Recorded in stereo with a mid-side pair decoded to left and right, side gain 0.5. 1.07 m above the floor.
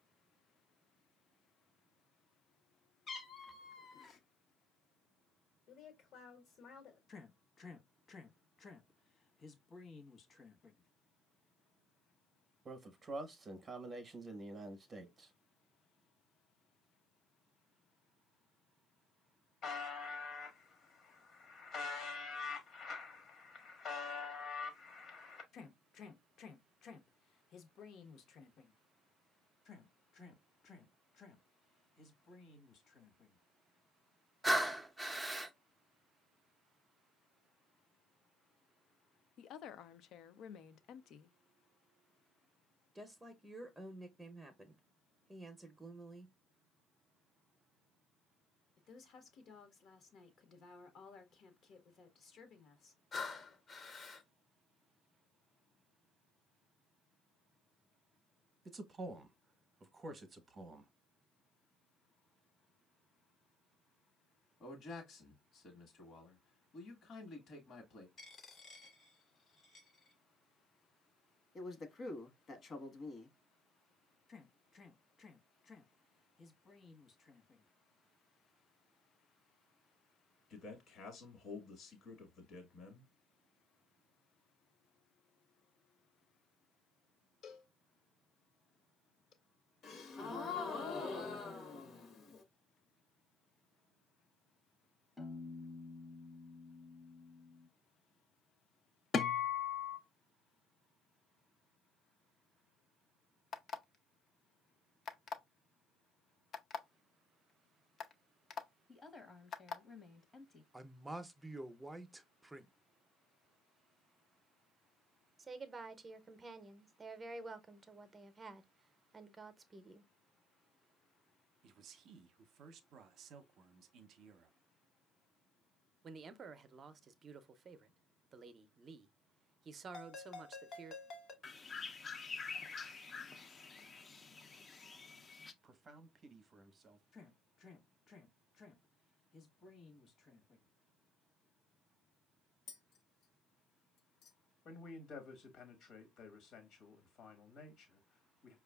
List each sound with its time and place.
3.1 s a cat meowing: 50° left, 1.2 m
5.7 s a woman speaking: 65° left, 1.3 m
7.1 s a man speaking: 40° left, 1.1 m
12.7 s a man speaking: 40° right, 0.8 m
19.6 s a buzzer: 50° left, 1.1 m
25.5 s a man speaking: 60° left, 0.9 m
29.6 s a man speaking: 60° left, 1.5 m
34.4 s breathing: 10° right, 0.5 m
39.4 s a woman speaking: 65° left, 0.5 m
43.0 s a woman speaking: 15° right, 0.7 m
48.8 s a woman speaking: 60° left, 1.0 m
53.1 s breathing: 30° left, 0.8 m
58.6 s a man speaking: 35° right, 0.9 m
64.6 s a man speaking: 50° left, 1.3 m
68.2 s a dropped coin: 40° left, 1.1 m
71.5 s a man speaking: 40° left, 1.2 m
74.3 s a man speaking: 40° left, 1.2 m
80.5 s a man speaking: 50° left, 1.5 m
87.4 s a cowbell: 65° left, 1.2 m
89.8 s a gasp: 50° left, 1.1 m
95.2 s a piano: 15° left, 0.8 m
99.1 s a guitar: 45° left, 0.5 m
103.5 s an alarm clock: 50° left, 0.6 m
108.9 s a woman speaking: 30° left, 0.9 m
110.7 s a man speaking: 15° right, 0.6 m
115.4 s a woman speaking: 30° right, 0.7 m
121.6 s a man speaking: 65° right, 0.7 m
126.0 s a man speaking: 45° right, 0.6 m
129.9 s a ringtone: 55° left, 1.4 m
131.4 s a bird: 30° left, 0.5 m
135.6 s a man speaking: 40° right, 0.9 m
137.1 s a man speaking: 45° left, 1.2 m
142.7 s tapping: 70° left, 0.6 m
144.7 s a man speaking: 60° left, 1.5 m